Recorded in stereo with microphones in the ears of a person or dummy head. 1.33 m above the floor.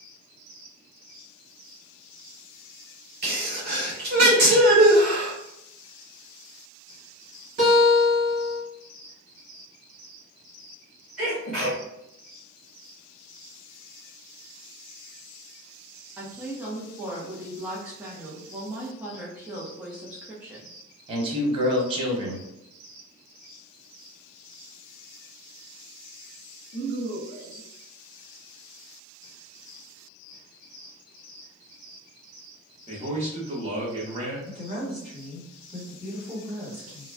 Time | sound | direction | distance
3.2 | a sneeze | 50° right (ahead or behind) | 1.1 m
7.6 | a guitar | 45° right (ahead or behind) | 1.7 m
11.2 | a sneeze | centre (ahead or behind) | 1.4 m
16.2 | a woman speaking | 5° right (ahead or behind) | 0.6 m
21.1 | a man speaking | 25° right (ahead or behind) | 1.0 m
26.7 | a woman speaking | 70° left (ahead or behind) | 1.0 m
32.9 | a man speaking | 30° right (ahead or behind) | 1.1 m
34.5 | a woman speaking | 45° right (ahead or behind) | 1.9 m